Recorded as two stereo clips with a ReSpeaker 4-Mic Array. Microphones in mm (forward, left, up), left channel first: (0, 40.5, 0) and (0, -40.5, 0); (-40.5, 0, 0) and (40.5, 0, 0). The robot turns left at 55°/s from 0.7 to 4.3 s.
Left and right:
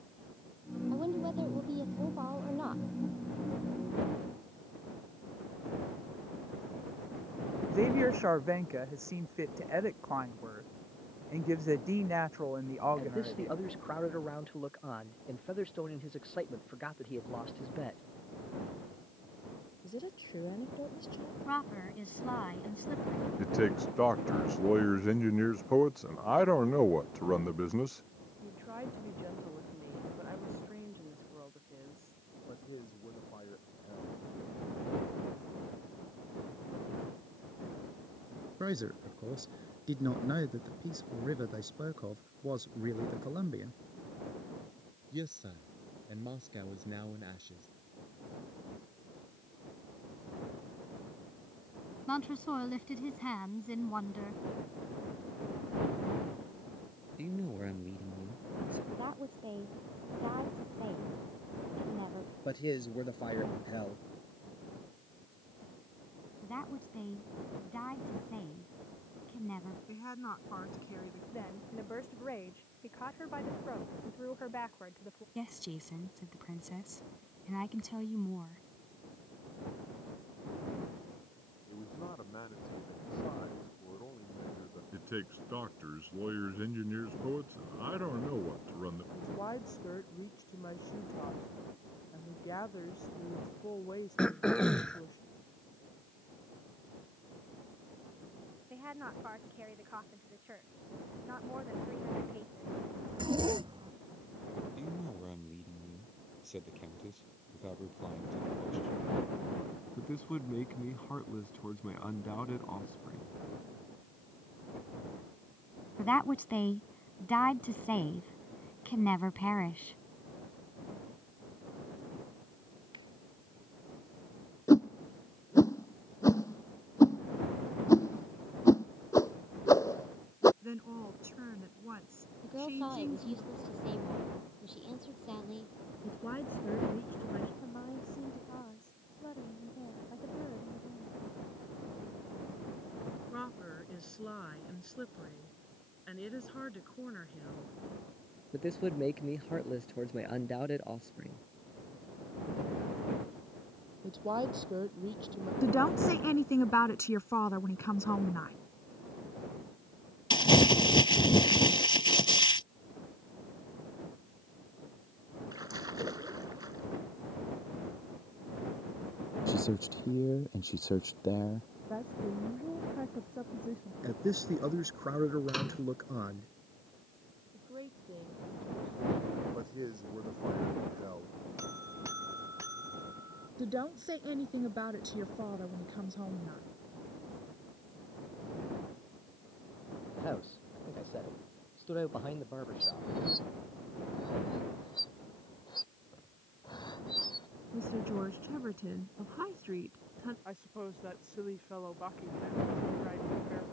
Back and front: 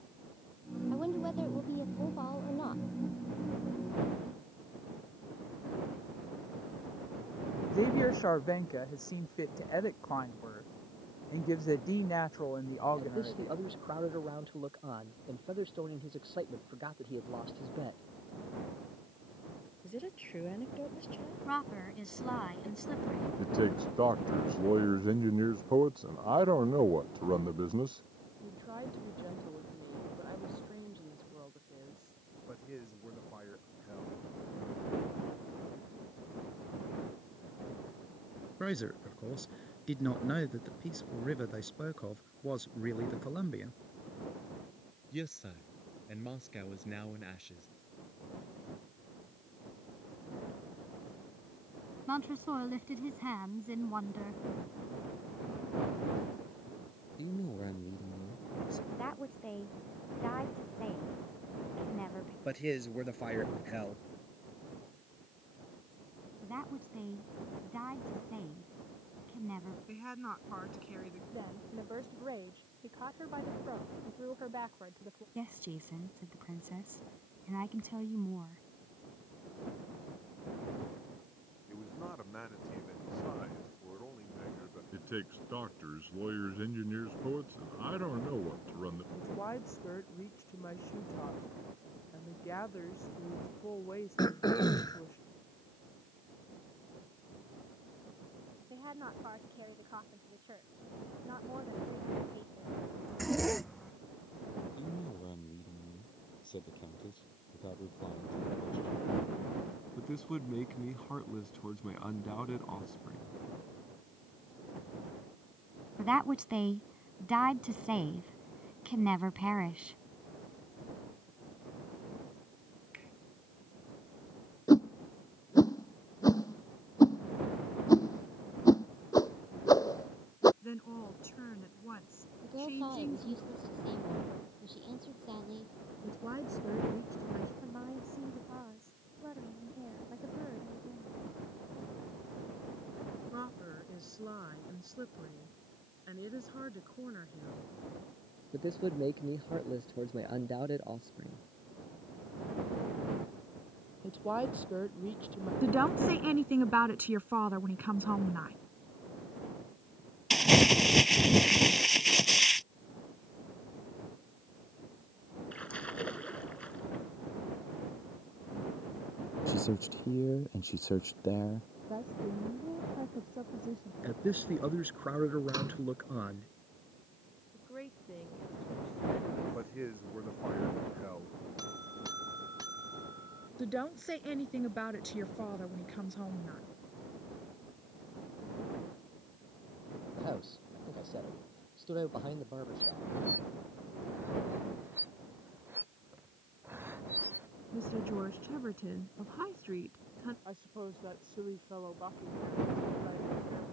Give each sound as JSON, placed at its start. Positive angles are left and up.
{"t": 0.9, "sound": "a woman speaking", "azimuth_deg": -70}
{"t": 7.7, "sound": "a woman speaking", "azimuth_deg": -145}
{"t": 13.0, "sound": "a man speaking", "azimuth_deg": 10}
{"t": 19.8, "sound": "a woman speaking", "azimuth_deg": 110}
{"t": 21.5, "sound": "a woman speaking", "azimuth_deg": 115}
{"t": 23.4, "sound": "a man speaking", "azimuth_deg": 0}
{"t": 28.4, "sound": "a woman speaking", "azimuth_deg": -35}
{"t": 32.5, "sound": "a man speaking", "azimuth_deg": 85}
{"t": 38.6, "sound": "a man speaking", "azimuth_deg": -95}
{"t": 45.1, "sound": "a man speaking", "azimuth_deg": -80}
{"t": 52.1, "sound": "a woman speaking", "azimuth_deg": 30}
{"t": 57.2, "sound": "a man speaking", "azimuth_deg": -160}
{"t": 58.9, "sound": "a woman speaking", "azimuth_deg": -100}
{"t": 62.5, "sound": "a man speaking", "azimuth_deg": 90}
{"t": 66.4, "sound": "a woman speaking", "azimuth_deg": 40}
{"t": 69.9, "sound": "a woman speaking", "azimuth_deg": 85}
{"t": 71.3, "sound": "a woman speaking", "azimuth_deg": 30}
{"t": 75.3, "sound": "a woman speaking", "azimuth_deg": -5}
{"t": 81.7, "sound": "a man speaking", "azimuth_deg": 95}
{"t": 84.9, "sound": "a man speaking", "azimuth_deg": -45}
{"t": 89.1, "sound": "a woman speaking", "azimuth_deg": 130}
{"t": 94.2, "sound": "throat clearing", "azimuth_deg": 165}
{"t": 98.7, "sound": "a woman speaking", "azimuth_deg": -25}
{"t": 103.1, "sound": "a zipper", "azimuth_deg": -90}
{"t": 104.8, "sound": "a man speaking", "azimuth_deg": 180}
{"t": 110.0, "sound": "a man speaking", "azimuth_deg": 110}
{"t": 116.0, "sound": "a woman speaking", "azimuth_deg": 55}
{"t": 122.9, "sound": "a finger snap", "azimuth_deg": -75}
{"t": 124.7, "sound": "a whoosh", "azimuth_deg": 140}
{"t": 130.6, "sound": "a woman speaking", "azimuth_deg": -135}
{"t": 132.4, "sound": "a woman speaking", "azimuth_deg": -10}
{"t": 136.0, "sound": "a woman speaking", "azimuth_deg": 30}
{"t": 137.6, "sound": "a woman speaking", "azimuth_deg": 60}
{"t": 143.3, "sound": "a woman speaking", "azimuth_deg": 10}
{"t": 148.5, "sound": "a man speaking", "azimuth_deg": 5}
{"t": 154.0, "sound": "a woman speaking", "azimuth_deg": -70}
{"t": 155.6, "sound": "a woman speaking", "azimuth_deg": 55}
{"t": 160.3, "sound": "crumpling", "azimuth_deg": 95}
{"t": 165.5, "sound": "a splash", "azimuth_deg": -105}
{"t": 169.5, "sound": "a man speaking", "azimuth_deg": 135}
{"t": 171.9, "sound": "a woman speaking", "azimuth_deg": -20}
{"t": 174.0, "sound": "a man speaking", "azimuth_deg": -60}
{"t": 175.5, "sound": "a microwave", "azimuth_deg": 5}
{"t": 177.5, "sound": "a woman speaking", "azimuth_deg": -90}
{"t": 179.6, "sound": "a man speaking", "azimuth_deg": -65}
{"t": 181.6, "sound": "a buzzer", "azimuth_deg": -40}
{"t": 183.6, "sound": "a woman speaking", "azimuth_deg": -90}
{"t": 190.2, "sound": "a man speaking", "azimuth_deg": 20}
{"t": 192.8, "sound": "dishes clattering", "azimuth_deg": 65}
{"t": 197.7, "sound": "a woman speaking", "azimuth_deg": -45}
{"t": 200.4, "sound": "a woman speaking", "azimuth_deg": -10}